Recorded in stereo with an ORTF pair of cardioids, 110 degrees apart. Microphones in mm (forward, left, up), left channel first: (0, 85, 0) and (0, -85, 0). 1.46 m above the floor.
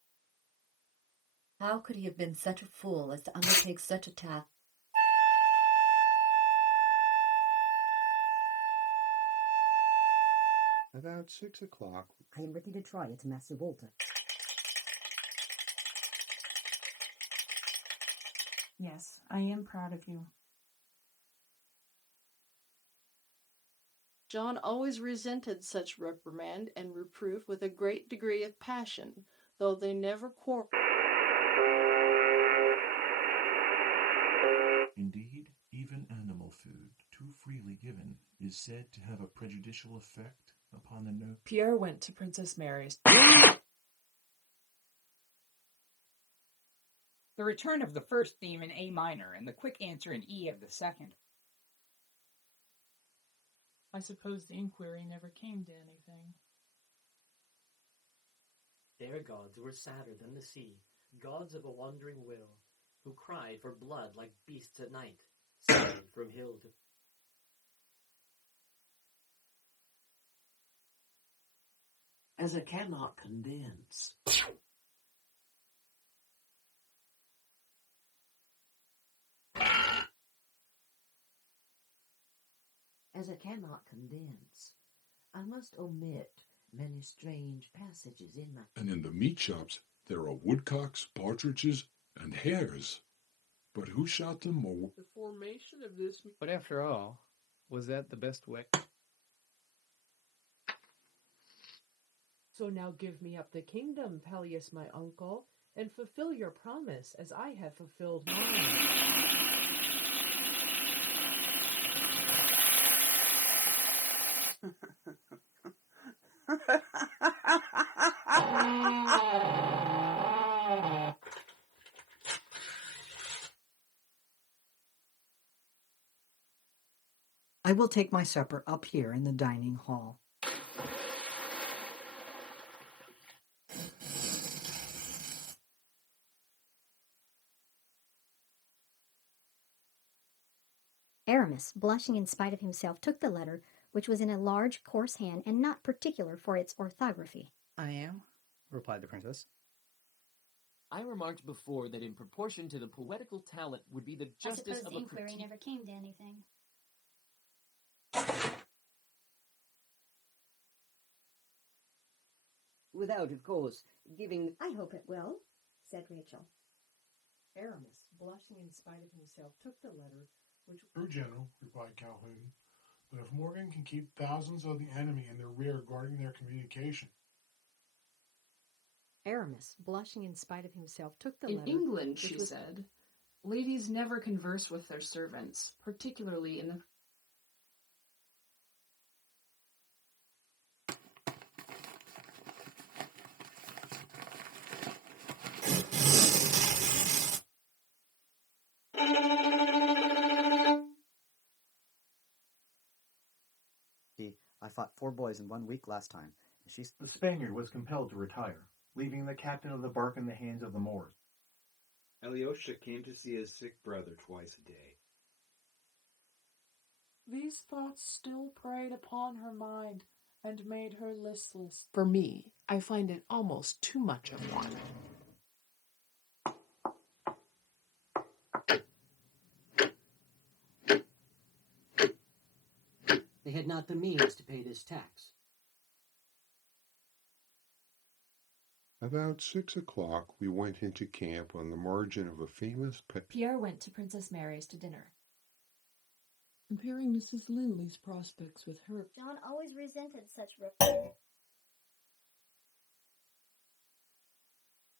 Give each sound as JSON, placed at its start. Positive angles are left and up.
{"t": 1.6, "sound": "a woman speaking", "azimuth_deg": -45, "distance_m": 1.1}
{"t": 3.4, "sound": "tape being pulled", "azimuth_deg": 70, "distance_m": 1.8}
{"t": 4.9, "sound": "a flute", "azimuth_deg": -45, "distance_m": 1.2}
{"t": 10.9, "sound": "a man speaking", "azimuth_deg": -45, "distance_m": 0.6}
{"t": 12.3, "sound": "a man speaking", "azimuth_deg": -15, "distance_m": 0.5}
{"t": 14.0, "sound": "a rattle", "azimuth_deg": 15, "distance_m": 1.5}
{"t": 18.8, "sound": "a woman speaking", "azimuth_deg": 15, "distance_m": 1.6}
{"t": 24.3, "sound": "a woman speaking", "azimuth_deg": 0, "distance_m": 1.1}
{"t": 30.7, "sound": "a buzzer", "azimuth_deg": -65, "distance_m": 0.6}
{"t": 35.0, "sound": "a man speaking", "azimuth_deg": -40, "distance_m": 1.4}
{"t": 41.5, "sound": "a woman speaking", "azimuth_deg": -45, "distance_m": 1.0}
{"t": 43.0, "sound": "a drill", "azimuth_deg": 10, "distance_m": 0.6}
{"t": 47.4, "sound": "a woman speaking", "azimuth_deg": 35, "distance_m": 1.0}
{"t": 53.9, "sound": "a woman speaking", "azimuth_deg": 25, "distance_m": 1.6}
{"t": 59.0, "sound": "a man speaking", "azimuth_deg": 50, "distance_m": 2.0}
{"t": 65.7, "sound": "a gunshot", "azimuth_deg": 60, "distance_m": 1.8}
{"t": 72.4, "sound": "a woman speaking", "azimuth_deg": 45, "distance_m": 2.5}
{"t": 74.3, "sound": "a gunshot", "azimuth_deg": -30, "distance_m": 1.2}
{"t": 79.5, "sound": "a bird", "azimuth_deg": 30, "distance_m": 1.8}
{"t": 83.1, "sound": "a woman speaking", "azimuth_deg": 55, "distance_m": 0.9}
{"t": 88.8, "sound": "a man speaking", "azimuth_deg": 65, "distance_m": 0.8}
{"t": 95.0, "sound": "a woman speaking", "azimuth_deg": 30, "distance_m": 1.6}
{"t": 96.4, "sound": "a man speaking", "azimuth_deg": 50, "distance_m": 0.5}
{"t": 98.7, "sound": "chopping", "azimuth_deg": -35, "distance_m": 0.7}
{"t": 100.7, "sound": "keys jangling", "azimuth_deg": 60, "distance_m": 0.9}
{"t": 102.5, "sound": "a woman speaking", "azimuth_deg": -65, "distance_m": 0.7}
{"t": 108.3, "sound": "frying", "azimuth_deg": -10, "distance_m": 0.5}
{"t": 114.6, "sound": "laughter", "azimuth_deg": -15, "distance_m": 0.8}
{"t": 118.3, "sound": "a squeak", "azimuth_deg": -30, "distance_m": 1.0}
{"t": 121.2, "sound": "tearing paper", "azimuth_deg": 50, "distance_m": 2.5}
{"t": 127.6, "sound": "a man speaking", "azimuth_deg": 60, "distance_m": 0.6}
{"t": 130.4, "sound": "a splash", "azimuth_deg": 5, "distance_m": 1.0}
{"t": 133.7, "sound": "tearing paper", "azimuth_deg": -50, "distance_m": 1.1}
{"t": 141.3, "sound": "a woman speaking", "azimuth_deg": 70, "distance_m": 0.5}
{"t": 147.8, "sound": "a man speaking", "azimuth_deg": -50, "distance_m": 0.5}
{"t": 150.9, "sound": "a man speaking", "azimuth_deg": 25, "distance_m": 0.7}
{"t": 154.4, "sound": "a woman speaking", "azimuth_deg": -45, "distance_m": 1.3}
{"t": 158.1, "sound": "tearing paper", "azimuth_deg": 0, "distance_m": 0.5}
{"t": 162.9, "sound": "a man speaking", "azimuth_deg": -45, "distance_m": 0.5}
{"t": 164.6, "sound": "a woman speaking", "azimuth_deg": 50, "distance_m": 0.9}
{"t": 167.6, "sound": "a woman speaking", "azimuth_deg": 65, "distance_m": 2.5}
{"t": 170.9, "sound": "a man speaking", "azimuth_deg": 70, "distance_m": 2.5}
{"t": 179.2, "sound": "a woman speaking", "azimuth_deg": -65, "distance_m": 0.6}
{"t": 181.5, "sound": "a woman speaking", "azimuth_deg": 25, "distance_m": 1.7}
{"t": 190.9, "sound": "crumpling", "azimuth_deg": -55, "distance_m": 0.6}
{"t": 195.6, "sound": "tearing paper", "azimuth_deg": -45, "distance_m": 0.8}
{"t": 198.9, "sound": "a violin", "azimuth_deg": 40, "distance_m": 1.8}
{"t": 204.2, "sound": "a man speaking", "azimuth_deg": 20, "distance_m": 0.6}
{"t": 207.0, "sound": "a man speaking", "azimuth_deg": 15, "distance_m": 1.5}
{"t": 212.2, "sound": "a man speaking", "azimuth_deg": 40, "distance_m": 1.6}
{"t": 217.3, "sound": "a woman speaking", "azimuth_deg": 30, "distance_m": 1.4}
{"t": 221.9, "sound": "a woman speaking", "azimuth_deg": 50, "distance_m": 0.6}
{"t": 224.2, "sound": "a drawer", "azimuth_deg": 70, "distance_m": 2.0}
{"t": 226.4, "sound": "knocking", "azimuth_deg": 10, "distance_m": 1.2}
{"t": 228.7, "sound": "ticking", "azimuth_deg": 60, "distance_m": 0.5}
{"t": 233.4, "sound": "a man speaking", "azimuth_deg": -25, "distance_m": 1.1}
{"t": 239.0, "sound": "a man speaking", "azimuth_deg": -45, "distance_m": 0.6}
{"t": 243.3, "sound": "a woman speaking", "azimuth_deg": -60, "distance_m": 0.9}
{"t": 246.7, "sound": "a woman speaking", "azimuth_deg": 35, "distance_m": 1.2}
{"t": 249.1, "sound": "a woman speaking", "azimuth_deg": 45, "distance_m": 1.6}
{"t": 250.8, "sound": "a clunk", "azimuth_deg": 65, "distance_m": 1.4}